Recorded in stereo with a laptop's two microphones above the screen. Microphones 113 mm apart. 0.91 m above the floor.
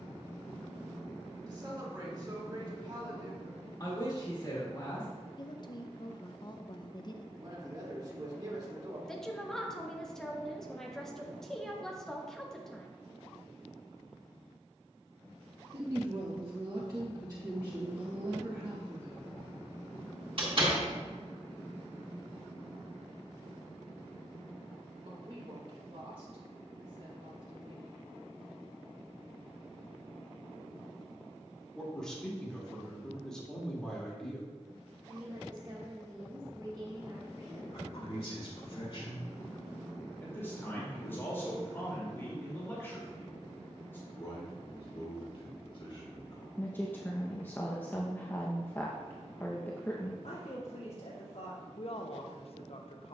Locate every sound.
1.5 s a woman speaking: 35° right (ahead or behind), 1.6 m
3.8 s a man speaking: 35° left (ahead or behind), 1.4 m
5.4 s a woman speaking: 40° left (ahead or behind), 0.6 m
7.4 s a man speaking: 35° right (ahead or behind), 2.5 m
9.1 s a woman speaking: 5° left (ahead or behind), 1.2 m
15.7 s a woman speaking: 30° right (ahead or behind), 1.1 m
20.4 s a door slam: 50° right (ahead or behind), 1.7 m
25.1 s a woman speaking: 50° right (ahead or behind), 3 m
31.8 s a man speaking: 5° left (ahead or behind), 2 m
35.1 s a woman speaking: 40° right (ahead or behind), 2 m
37.7 s a man speaking: 55° left (ahead or behind), 1.6 m
40.2 s a man speaking: 20° left (ahead or behind), 2 m
44.1 s a man speaking: 50° left (ahead or behind), 1.6 m
46.6 s a woman speaking: 15° left (ahead or behind), 0.7 m
50.2 s a woman speaking: 70° left (ahead or behind), 2.5 m
51.8 s a woman speaking: 60° left (ahead or behind), 0.7 m